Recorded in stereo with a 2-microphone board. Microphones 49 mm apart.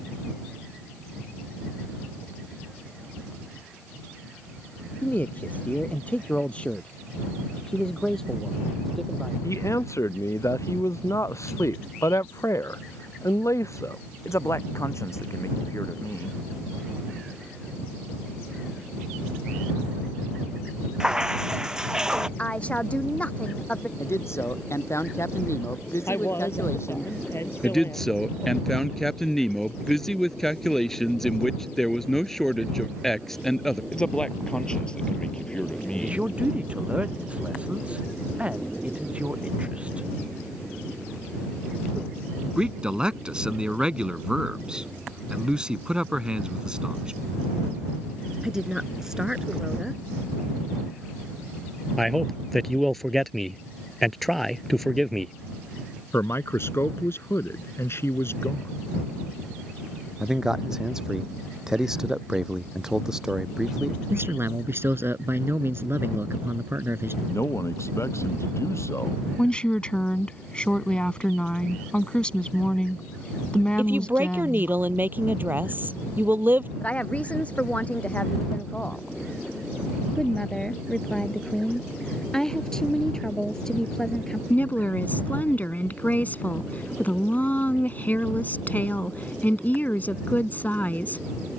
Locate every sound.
5.0 s a man speaking: 40° left (ahead or behind); by 9.3 s 5° left (ahead or behind)
9.4 s a man speaking: 85° left
14.2 s a man speaking: 70° left (ahead or behind)
21.0 s dripping: 15° right (ahead or behind)
22.4 s a woman speaking: 25° left (ahead or behind)
24.0 s a man speaking: 65° left (ahead or behind)
26.1 s a man speaking: 60° left (ahead or behind)
27.6 s a man speaking: 10° left (ahead or behind)
33.9 s a man speaking: 15° left (ahead or behind)
36.0 s a man speaking: 25° right (ahead or behind)
42.6 s a man speaking: 20° right (ahead or behind)
48.4 s a woman speaking: 10° right (ahead or behind)
52.0 s a man speaking: 5° left (ahead or behind)
56.1 s a man speaking: 60° left (ahead or behind)
60.2 s a man speaking: 10° right (ahead or behind)
64.1 s a man speaking: 55° right (ahead or behind)
67.3 s a man speaking: 70° left (ahead or behind)
69.4 s a woman speaking: 20° left (ahead or behind)
73.8 s a woman speaking: 40° right (ahead or behind)
76.8 s a woman speaking: 30° left (ahead or behind)
80.2 s a woman speaking: 10° left (ahead or behind)
84.5 s a woman speaking: 35° left (ahead or behind)